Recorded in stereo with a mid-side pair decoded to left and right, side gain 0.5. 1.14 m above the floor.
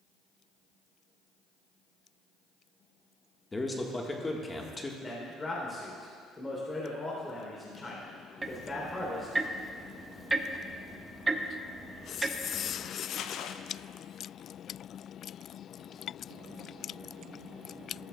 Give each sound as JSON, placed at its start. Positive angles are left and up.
{"t": 3.5, "sound": "a man speaking", "azimuth_deg": 20, "distance_m": 1.6}
{"t": 5.0, "sound": "a man speaking", "azimuth_deg": 25, "distance_m": 3.5}
{"t": 8.4, "sound": "ticking", "azimuth_deg": -25, "distance_m": 0.7}
{"t": 13.0, "sound": "crumpling", "azimuth_deg": 65, "distance_m": 0.5}